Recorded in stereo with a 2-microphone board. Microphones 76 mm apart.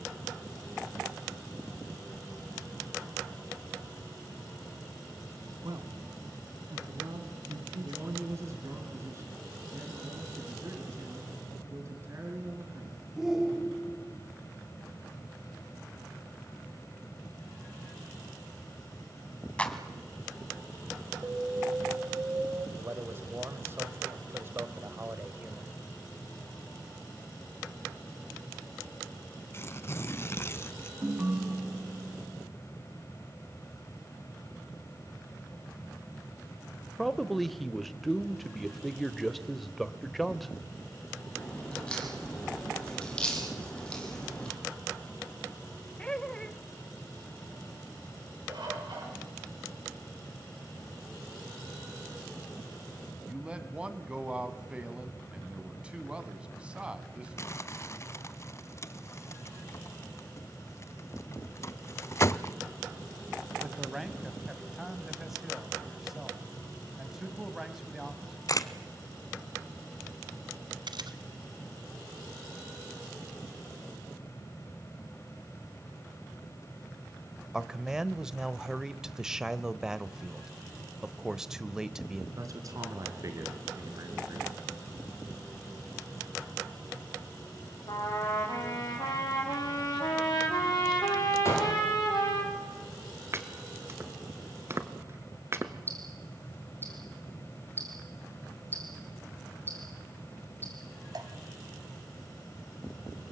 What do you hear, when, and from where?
5.6 s a man speaking: 55° right (ahead or behind), 2.5 m; by 8.8 s 70° right (ahead or behind), 4.5 m
7.8 s a man speaking: 35° right (ahead or behind), 4.5 m
13.2 s a shout: 5° right (ahead or behind), 1.6 m
19.6 s a clap: 15° left (ahead or behind), 2 m
21.2 s an alarm: 25° right (ahead or behind), 1.4 m
22.8 s a man speaking: 30° right (ahead or behind), 1.6 m
29.5 s tearing paper: 35° left (ahead or behind), 1.0 m
31.0 s a ringtone: 25° right (ahead or behind), 2.0 m
37.0 s a man speaking: centre (ahead or behind), 1.1 m
41.4 s a crack: 15° left (ahead or behind), 9 m
46.0 s laughter: 15° left (ahead or behind), 1.0 m
48.5 s a bird: 80° right, 9.5 m
53.3 s a man speaking: 15° right (ahead or behind), 2 m
57.4 s crumpling: 40° left (ahead or behind), 0.6 m
63.6 s a man speaking: 5° right (ahead or behind), 2.5 m
68.5 s a camera shutter: 50° left (ahead or behind), 1.0 m
70.9 s a camera shutter: 75° right (ahead or behind), 1.4 m
77.5 s a man speaking: 10° right (ahead or behind), 1.0 m
82.4 s a man speaking: 50° right (ahead or behind), 3.5 m
87.9 s a trumpet: 65° left (ahead or behind), 7 m
91.5 s a gunshot: 35° left (ahead or behind), 5 m
93.3 s chopping: 35° right (ahead or behind), 1.5 m
95.9 s ticking: 25° left (ahead or behind), 5.5 m
101.1 s dripping: 60° right (ahead or behind), 2 m